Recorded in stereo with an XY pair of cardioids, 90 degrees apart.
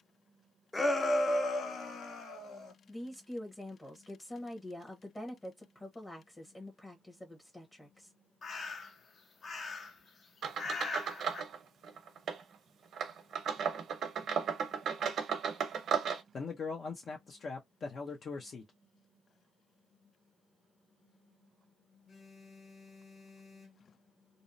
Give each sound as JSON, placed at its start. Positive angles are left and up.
{"t": 0.7, "sound": "a shout", "azimuth_deg": 15, "distance_m": 0.6}
{"t": 2.9, "sound": "a woman speaking", "azimuth_deg": 20, "distance_m": 1.0}
{"t": 8.4, "sound": "a bird", "azimuth_deg": 45, "distance_m": 0.8}
{"t": 10.4, "sound": "a squeak", "azimuth_deg": -70, "distance_m": 0.7}
{"t": 16.3, "sound": "a man speaking", "azimuth_deg": 50, "distance_m": 0.7}
{"t": 22.1, "sound": "a phone buzzing", "azimuth_deg": 55, "distance_m": 1.5}